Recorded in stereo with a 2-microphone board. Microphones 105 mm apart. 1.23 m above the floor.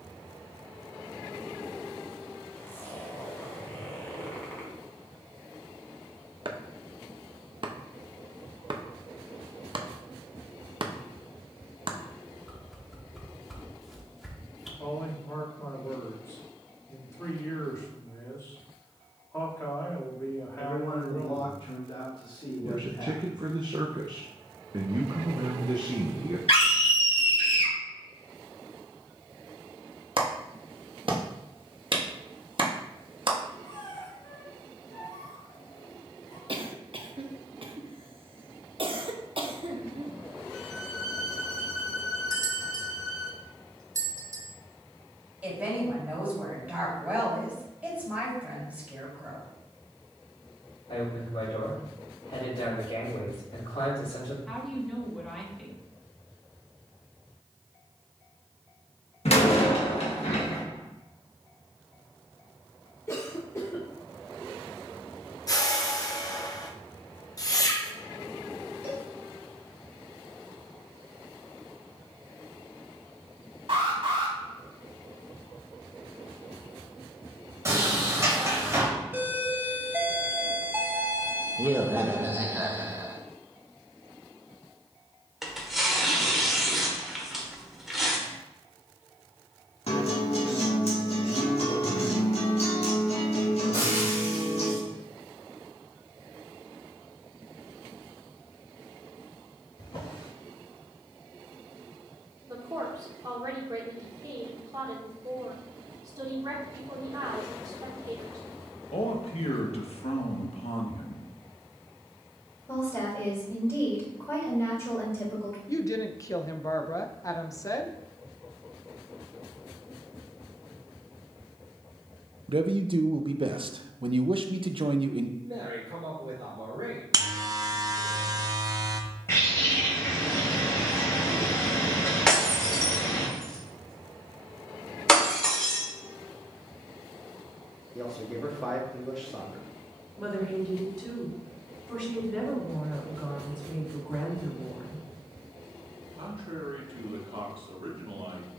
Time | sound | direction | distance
2.5 | a zipper | 20° left (ahead or behind) | 2 m
6.5 | chopping | 55° right (ahead or behind) | 0.6 m
12.5 | a whoosh | centre (ahead or behind) | 1.2 m
14.8 | a man speaking | 25° left (ahead or behind) | 2.5 m
20.6 | a man speaking | 55° left (ahead or behind) | 2.0 m
22.6 | a man speaking | 45° right (ahead or behind) | 0.6 m
26.5 | a scream | 75° left (ahead or behind) | 3 m
30.2 | a clap | 55° right (ahead or behind) | 1.0 m
33.6 | a squeak | 50° left (ahead or behind) | 1.9 m
36.5 | a cough | 55° right (ahead or behind) | 1.0 m
40.5 | a violin | 10° left (ahead or behind) | 1.5 m
42.3 | a bell | 35° right (ahead or behind) | 1.7 m
45.4 | a woman speaking | 15° right (ahead or behind) | 3.5 m
50.9 | a man speaking | 65° left (ahead or behind) | 2.5 m
54.5 | a woman speaking | centre (ahead or behind) | 1.8 m
59.2 | a door slam | 75° left (ahead or behind) | 1.5 m
63.1 | a cough | 25° left (ahead or behind) | 0.8 m
65.5 | a whoosh | 35° left (ahead or behind) | 0.8 m
68.8 | a cowbell | 15° right (ahead or behind) | 2 m
73.7 | an alarm | 60° right (ahead or behind) | 2.5 m
77.7 | a sliding door | 25° right (ahead or behind) | 1.9 m
79.1 | a doorbell | 20° right (ahead or behind) | 0.7 m
85.4 | tearing paper | centre (ahead or behind) | 1.4 m
89.9 | a guitar | 70° left (ahead or behind) | 1.7 m
93.7 | frying | 25° right (ahead or behind) | 3 m
99.8 | a drawer | 50° left (ahead or behind) | 3 m
102.5 | a woman speaking | 40° right (ahead or behind) | 1.8 m
108.9 | a man speaking | 75° left (ahead or behind) | 1.2 m
112.7 | a woman speaking | 25° left (ahead or behind) | 3 m
115.7 | a woman speaking | 30° left (ahead or behind) | 0.6 m
122.5 | a man speaking | 55° right (ahead or behind) | 0.5 m
125.4 | a man speaking | 45° right (ahead or behind) | 3 m
127.1 | a buzzer | 35° right (ahead or behind) | 0.6 m
129.3 | a bird | 30° left (ahead or behind) | 2 m
132.3 | breaking glass | 10° left (ahead or behind) | 1.6 m
137.9 | a man speaking | centre (ahead or behind) | 1.1 m
140.2 | a woman speaking | 5° left (ahead or behind) | 3 m
146.2 | a man speaking | 55° right (ahead or behind) | 1.4 m